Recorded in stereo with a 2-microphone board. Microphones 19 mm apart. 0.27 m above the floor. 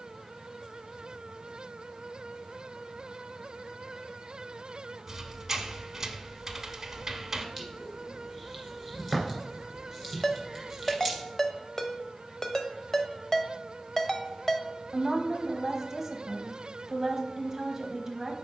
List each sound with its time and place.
5.1 s a squeak: 25° right (ahead or behind), 0.7 m
7.6 s crushing: 15° left (ahead or behind), 2 m
10.2 s a ringtone: 25° left (ahead or behind), 0.6 m
14.9 s a woman speaking: 20° right (ahead or behind), 1.2 m